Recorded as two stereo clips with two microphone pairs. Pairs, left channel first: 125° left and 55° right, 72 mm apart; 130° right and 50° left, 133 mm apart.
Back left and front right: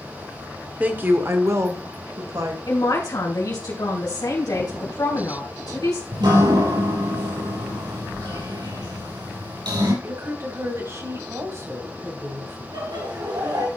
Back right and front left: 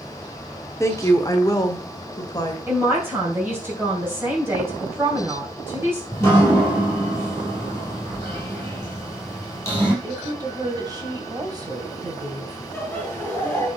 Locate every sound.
0.8 s a woman speaking: 100° right, 1.1 m; by 2.6 s 80° right, 2 m
2.7 s a man speaking: 120° left, 3.5 m
6.1 s dripping: 60° right, 5 m
10.0 s a woman speaking: 10° right, 2.5 m
12.7 s laughter: 55° right, 3 m